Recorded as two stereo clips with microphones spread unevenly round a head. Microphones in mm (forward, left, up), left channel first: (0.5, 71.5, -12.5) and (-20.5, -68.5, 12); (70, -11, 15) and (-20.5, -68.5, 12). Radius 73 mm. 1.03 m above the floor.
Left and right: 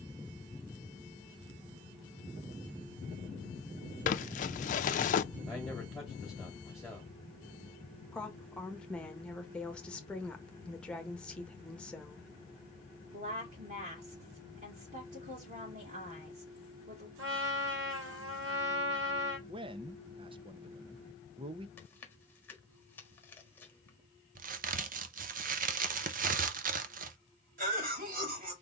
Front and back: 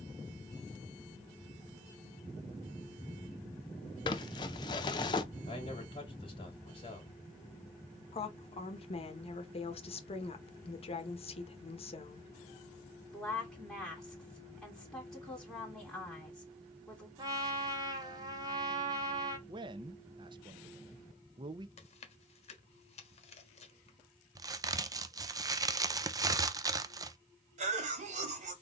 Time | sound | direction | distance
4.1 | crumpling | 85° left | 0.6 m
5.5 | a man speaking | 10° right | 2 m
8.1 | a woman speaking | straight ahead | 1.2 m
13.1 | a woman speaking | 55° right | 2.5 m
17.2 | a trumpet | 90° right | 2 m
19.5 | a man speaking | 150° right | 0.6 m
21.8 | chewing | 5° left | 1.4 m
24.4 | a crack | 110° right | 0.6 m
27.6 | a cough | 130° right | 2.5 m